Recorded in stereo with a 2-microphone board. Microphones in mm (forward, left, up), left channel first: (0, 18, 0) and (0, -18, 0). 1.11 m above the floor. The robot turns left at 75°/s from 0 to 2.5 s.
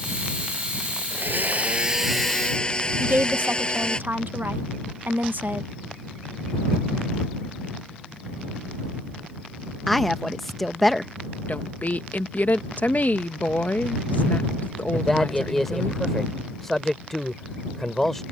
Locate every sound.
1.1 s a blender: 105° right; by 4.0 s 150° left
3.0 s a woman speaking: 60° right (ahead or behind)
9.9 s a woman speaking: 5° left (ahead or behind)
11.5 s a woman speaking: 50° left (ahead or behind)
14.9 s a man speaking: 5° left (ahead or behind)